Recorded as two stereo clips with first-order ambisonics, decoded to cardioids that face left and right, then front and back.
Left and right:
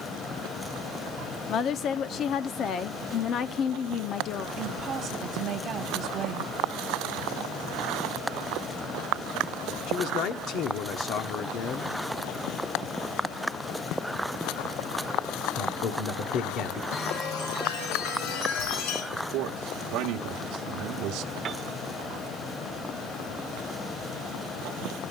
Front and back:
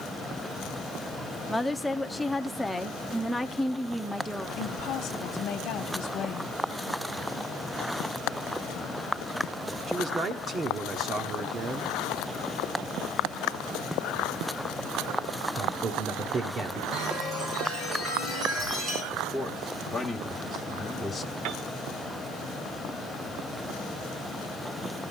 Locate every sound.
1.5 s a woman speaking: 80° left, 0.7 m
4.6 s a woman speaking: 35° right, 1.2 m
9.9 s a man speaking: 115° left, 1.3 m
15.6 s a man speaking: 120° left, 1.4 m
16.9 s a chime: 105° left, 5 m
19.1 s a man speaking: 90° right, 1.1 m
21.4 s a piano: 150° right, 0.6 m